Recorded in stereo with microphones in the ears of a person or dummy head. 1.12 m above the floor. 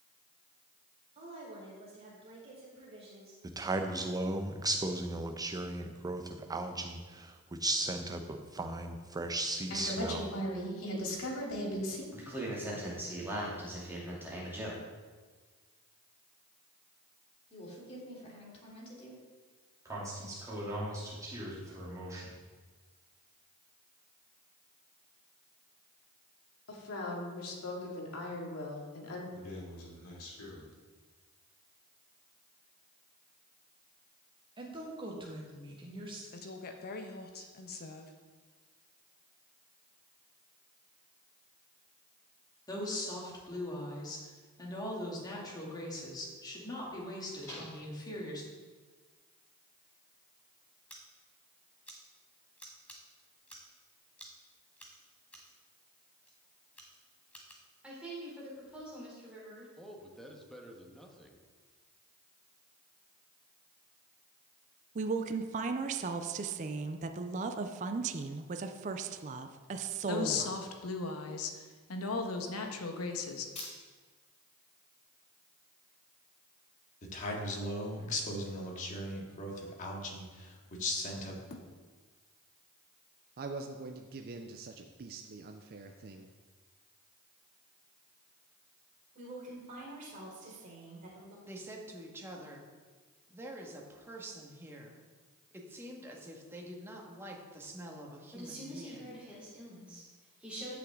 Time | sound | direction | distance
1.1 | a woman speaking | 35° right (ahead or behind) | 4 m
3.4 | a man speaking | 20° right (ahead or behind) | 0.7 m
9.7 | a woman speaking | 75° left (ahead or behind) | 3.5 m
12.1 | a man speaking | 15° right (ahead or behind) | 2.5 m
17.5 | a woman speaking | 35° left (ahead or behind) | 3 m
19.9 | a man speaking | 15° right (ahead or behind) | 3 m
26.7 | a woman speaking | 80° left | 2.5 m
29.3 | a man speaking | 85° left | 2.5 m
34.6 | a woman speaking | 30° right (ahead or behind) | 1.7 m
36.3 | a woman speaking | 50° left (ahead or behind) | 1.0 m
42.7 | a woman speaking | 20° left (ahead or behind) | 2.5 m
47.4 | a microwave | 15° left (ahead or behind) | 3.5 m
50.9 | scissors | 10° left (ahead or behind) | 1.4 m
57.8 | a woman speaking | 5° right (ahead or behind) | 3.5 m
59.8 | a man speaking | centre (ahead or behind) | 1.4 m
65.0 | a woman speaking | 40° right (ahead or behind) | 0.6 m
70.1 | a woman speaking | 80° left | 1.4 m
73.5 | a camera shutter | 30° left (ahead or behind) | 1.5 m
77.0 | a man speaking | 40° left (ahead or behind) | 1.9 m
81.5 | a thud | 50° left (ahead or behind) | 1.0 m
83.4 | a man speaking | 50° right (ahead or behind) | 0.6 m
89.2 | a woman speaking | 45° right (ahead or behind) | 4 m
91.5 | a woman speaking | 10° right (ahead or behind) | 1.7 m
98.3 | a woman speaking | 5° right (ahead or behind) | 3.5 m